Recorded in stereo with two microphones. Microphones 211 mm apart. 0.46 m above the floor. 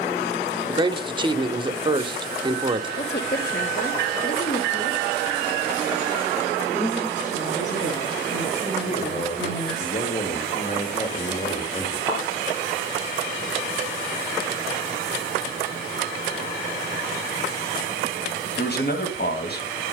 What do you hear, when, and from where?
0.7 s a man speaking: 20° right (ahead or behind), 0.8 m
3.0 s a woman speaking: 50° left (ahead or behind), 1.0 m
6.7 s a woman speaking: 15° left (ahead or behind), 7.5 m
8.9 s a man speaking: 35° left (ahead or behind), 1.9 m
12.1 s a thud: 10° right (ahead or behind), 5.5 m
18.6 s a man speaking: 50° left (ahead or behind), 3 m